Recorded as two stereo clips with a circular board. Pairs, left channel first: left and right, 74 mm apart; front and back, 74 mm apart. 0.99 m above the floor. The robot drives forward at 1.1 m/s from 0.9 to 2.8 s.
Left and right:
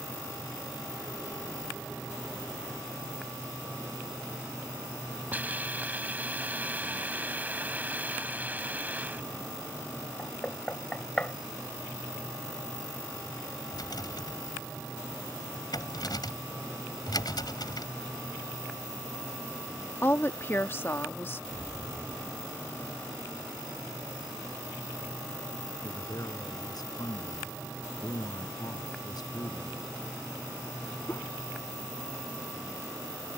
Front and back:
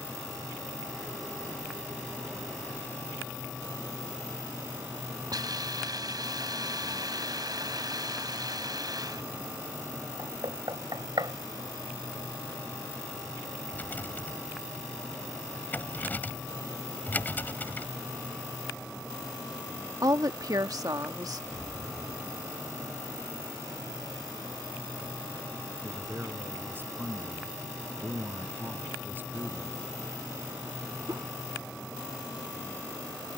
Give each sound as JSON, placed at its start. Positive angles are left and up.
{"t": 5.3, "sound": "a hiss", "azimuth_deg": -160}
{"t": 10.2, "sound": "knocking", "azimuth_deg": 165}
{"t": 13.7, "sound": "a rattle", "azimuth_deg": 65}
{"t": 20.0, "sound": "a woman speaking", "azimuth_deg": 150}
{"t": 21.5, "sound": "an explosion", "azimuth_deg": 155}
{"t": 25.8, "sound": "a man speaking", "azimuth_deg": 120}
{"t": 31.1, "sound": "a whoosh", "azimuth_deg": 145}